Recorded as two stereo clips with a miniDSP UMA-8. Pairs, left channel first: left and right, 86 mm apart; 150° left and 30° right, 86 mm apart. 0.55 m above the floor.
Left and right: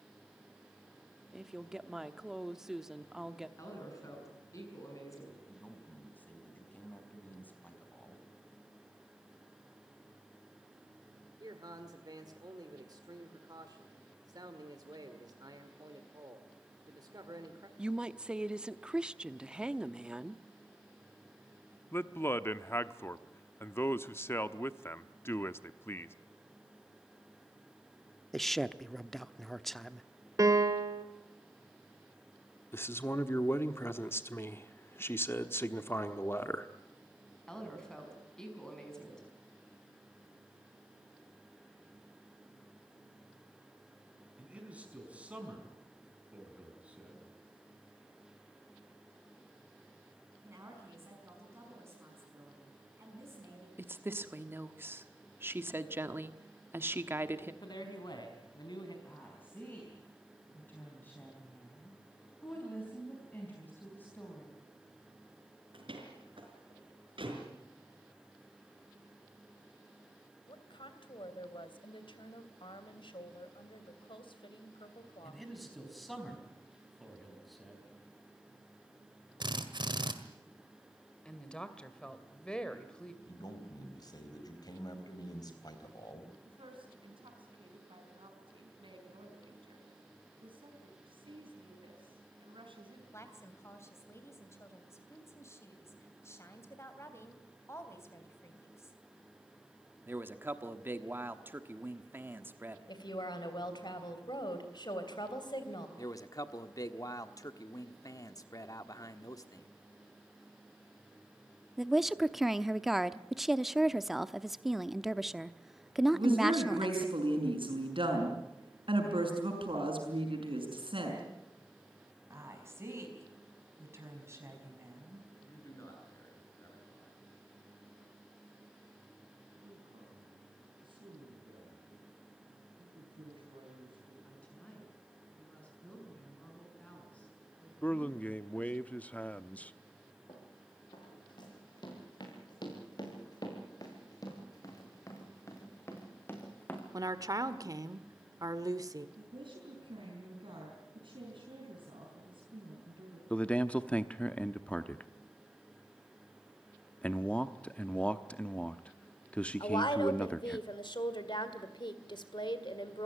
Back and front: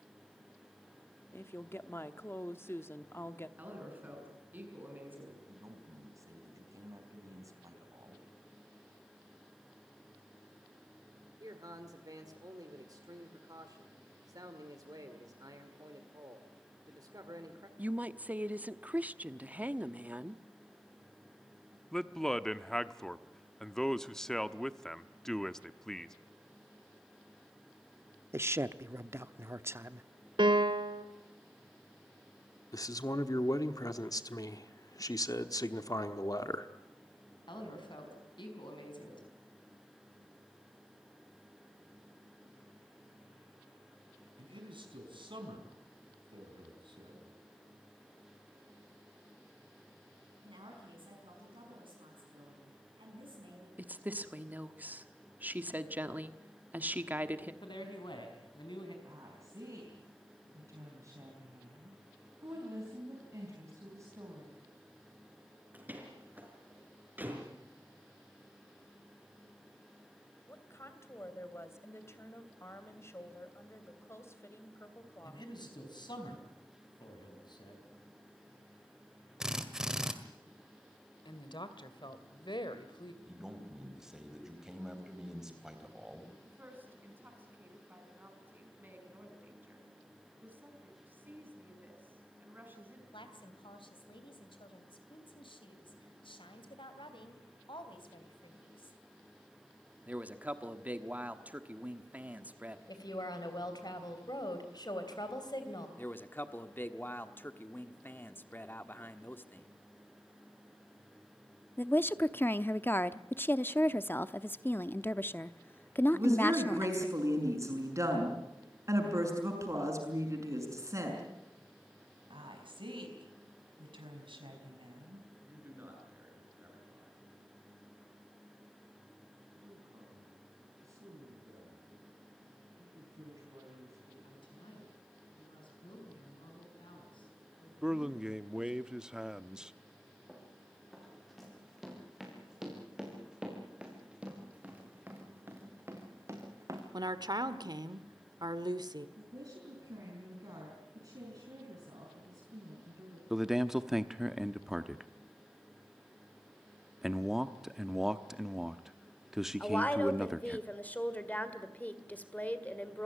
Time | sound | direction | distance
1.3 | a woman speaking | 170° right | 0.9 m
3.6 | a woman speaking | 40° left | 7.5 m
5.4 | a man speaking | 20° left | 3.5 m
11.4 | a man speaking | 60° right | 1.8 m
17.8 | a woman speaking | 35° right | 0.6 m
21.9 | a man speaking | 70° left | 0.7 m
28.3 | a man speaking | 5° left | 0.7 m
30.4 | a piano | 45° right | 1.4 m
32.7 | a man speaking | 140° left | 1.1 m
37.5 | a woman speaking | 175° left | 5.5 m
44.4 | a man speaking | 15° right | 5.5 m
50.4 | a woman speaking | 30° right | 5.5 m
53.8 | a woman speaking | 70° right | 1.3 m
57.6 | a man speaking | 125° left | 5 m
59.0 | a woman speaking | 25° left | 4 m
65.7 | a door slam | 100° right | 5 m
70.5 | a woman speaking | 95° left | 2.5 m
75.2 | a man speaking | straight behind | 4.5 m
79.4 | a drill | 115° right | 1.8 m
81.2 | a woman speaking | 170° left | 1.9 m
83.2 | a man speaking | 55° left | 4 m
86.5 | a woman speaking | 95° right | 5 m
93.1 | a woman speaking | 150° left | 3 m
100.1 | a man speaking | 75° right | 1.3 m
102.9 | a woman speaking | 115° left | 3.5 m
106.0 | a man speaking | 95° left | 1.3 m
111.8 | a woman speaking | 175° right | 0.7 m
116.1 | a woman speaking | 85° right | 6.5 m
122.3 | a woman speaking | 30° right | 5.5 m
125.4 | a man speaking | 35° left | 7.5 m
129.6 | a man speaking | 80° right | 4.5 m
134.2 | a woman speaking | 165° left | 6.5 m
137.8 | a man speaking | 40° left | 0.7 m
140.3 | running footsteps | 65° left | 8 m
146.9 | a woman speaking | 50° right | 1.3 m
149.2 | a woman speaking | 70° right | 5 m
153.3 | a man speaking | 45° left | 0.8 m
159.6 | a woman speaking | 80° left | 2.0 m